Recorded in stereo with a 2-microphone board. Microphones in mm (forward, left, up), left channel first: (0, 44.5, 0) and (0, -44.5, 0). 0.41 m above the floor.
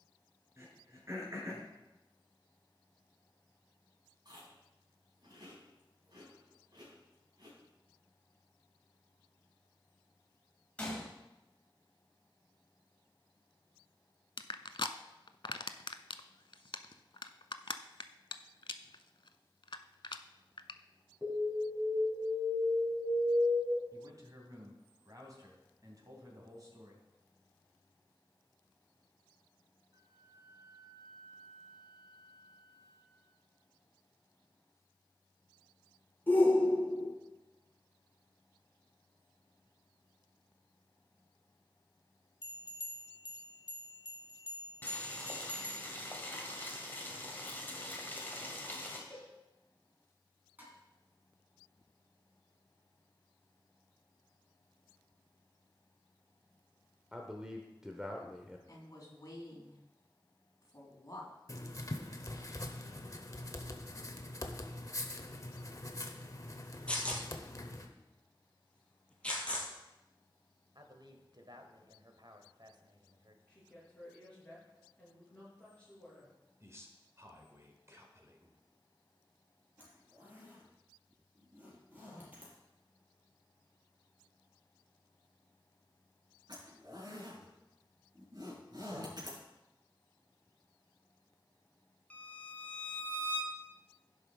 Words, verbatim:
Told her the whole story. I believed devoutly. And was waiting for what? I believed devoutly in her power of fascinating her. She kept her ears back and would not touch the water. This highway coupling.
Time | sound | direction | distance
0.6 | throat clearing | 30° right (ahead or behind) | 3 m
4.2 | chewing | 50° right (ahead or behind) | 4 m
10.8 | a gunshot | 15° left (ahead or behind) | 2.5 m
14.4 | crushing | 70° left (ahead or behind) | 0.6 m
21.2 | an alarm | 30° right (ahead or behind) | 4 m
23.9 | a man speaking | 45° right (ahead or behind) | 3 m
29.9 | a flute | 45° right (ahead or behind) | 4.5 m
36.3 | a shout | 25° left (ahead or behind) | 1.1 m
42.4 | a bell | 65° left (ahead or behind) | 1.1 m
44.8 | boiling | 20° left (ahead or behind) | 1.9 m
49.1 | a cowbell | 15° left (ahead or behind) | 4 m
50.6 | dishes clattering | 20° right (ahead or behind) | 3 m
57.1 | a man speaking | 10° right (ahead or behind) | 0.9 m
58.7 | a woman speaking | 40° left (ahead or behind) | 3 m
61.5 | writing | 40° left (ahead or behind) | 1.0 m
66.9 | tearing paper | 15° left (ahead or behind) | 2.5 m
70.8 | a man speaking | 55° right (ahead or behind) | 1.4 m
73.5 | a woman speaking | 15° left (ahead or behind) | 6.5 m
76.6 | a man speaking | 35° right (ahead or behind) | 1.7 m
79.8 | a zipper | 20° right (ahead or behind) | 4.5 m
86.5 | a zipper | 50° right (ahead or behind) | 4 m
92.1 | a violin | 15° left (ahead or behind) | 2.0 m